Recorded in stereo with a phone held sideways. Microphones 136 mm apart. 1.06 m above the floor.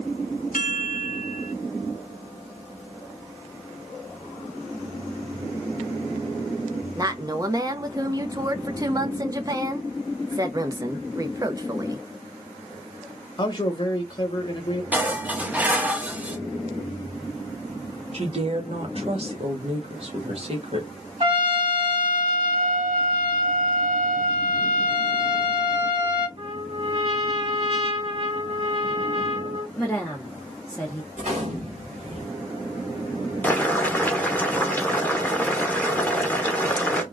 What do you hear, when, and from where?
0.5 s a chime: 80° left, 0.7 m
7.0 s a woman speaking: 25° right (ahead or behind), 0.5 m
13.4 s a man speaking: 30° left (ahead or behind), 0.8 m
14.9 s dishes clattering: 10° right (ahead or behind), 0.5 m
18.1 s a woman speaking: 50° right (ahead or behind), 1.0 m
21.2 s a trumpet: 45° right (ahead or behind), 1.7 m
26.4 s a trumpet: 45° right (ahead or behind), 1.2 m
29.8 s a woman speaking: 10° left (ahead or behind), 0.6 m
31.1 s a gunshot: 55° right (ahead or behind), 1.6 m
33.4 s boiling: 10° left (ahead or behind), 0.8 m